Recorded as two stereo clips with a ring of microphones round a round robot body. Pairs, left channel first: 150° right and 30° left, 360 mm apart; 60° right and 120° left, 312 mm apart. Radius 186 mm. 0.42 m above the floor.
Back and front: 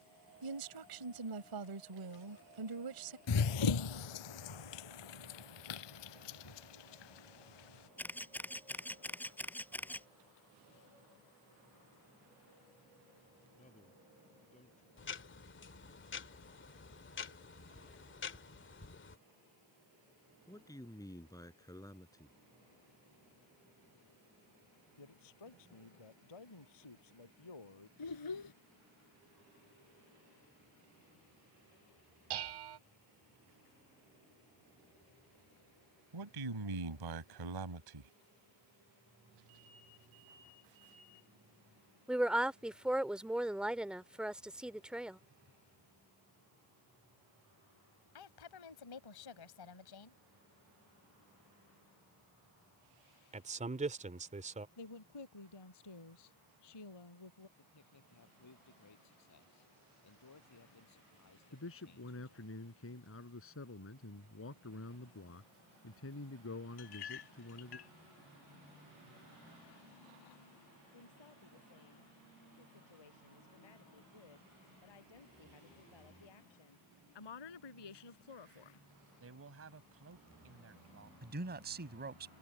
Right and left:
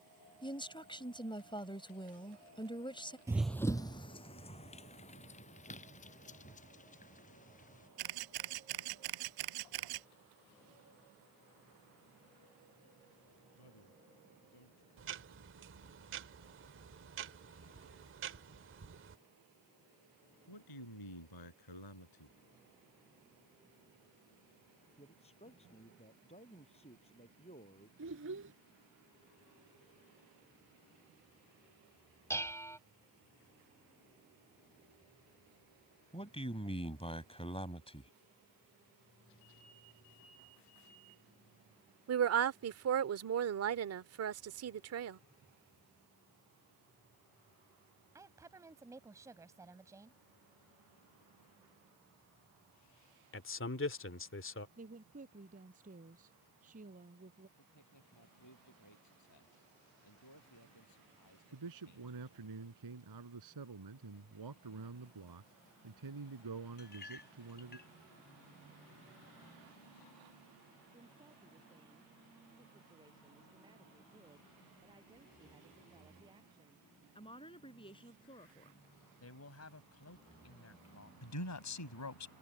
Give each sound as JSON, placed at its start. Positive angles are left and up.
{"t": 0.4, "sound": "a woman speaking", "azimuth_deg": 15}
{"t": 3.3, "sound": "running footsteps", "azimuth_deg": -160}
{"t": 8.0, "sound": "a camera shutter", "azimuth_deg": 125}
{"t": 13.6, "sound": "a man speaking", "azimuth_deg": -80}
{"t": 15.0, "sound": "ticking", "azimuth_deg": 160}
{"t": 20.5, "sound": "a man speaking", "azimuth_deg": -70}
{"t": 25.0, "sound": "a man speaking", "azimuth_deg": -135}
{"t": 28.0, "sound": "a child speaking", "azimuth_deg": 180}
{"t": 32.3, "sound": "dishes clattering", "azimuth_deg": 20}
{"t": 36.1, "sound": "a man speaking", "azimuth_deg": 10}
{"t": 42.1, "sound": "a woman speaking", "azimuth_deg": 115}
{"t": 48.1, "sound": "a woman speaking", "azimuth_deg": -160}
{"t": 53.3, "sound": "a man speaking", "azimuth_deg": -35}
{"t": 54.8, "sound": "a woman speaking", "azimuth_deg": -170}
{"t": 57.6, "sound": "a man speaking", "azimuth_deg": -105}
{"t": 61.5, "sound": "a man speaking", "azimuth_deg": 155}
{"t": 66.8, "sound": "a clink", "azimuth_deg": -125}
{"t": 70.9, "sound": "a woman speaking", "azimuth_deg": -160}
{"t": 77.2, "sound": "a woman speaking", "azimuth_deg": -135}
{"t": 79.2, "sound": "a man speaking", "azimuth_deg": -20}
{"t": 81.2, "sound": "a man speaking", "azimuth_deg": -35}